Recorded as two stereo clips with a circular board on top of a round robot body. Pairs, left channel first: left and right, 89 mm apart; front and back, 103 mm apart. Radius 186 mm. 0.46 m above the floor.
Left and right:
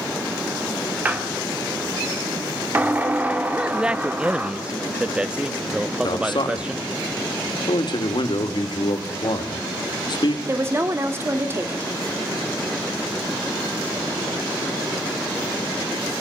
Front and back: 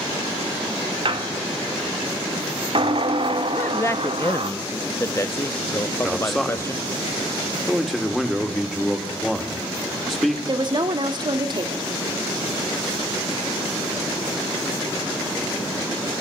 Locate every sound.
1.1 s a squeak: 160° right, 1.4 m
3.5 s a man speaking: 25° right, 0.7 m
6.0 s a man speaking: 90° left, 2 m
10.5 s a woman speaking: 145° right, 1.6 m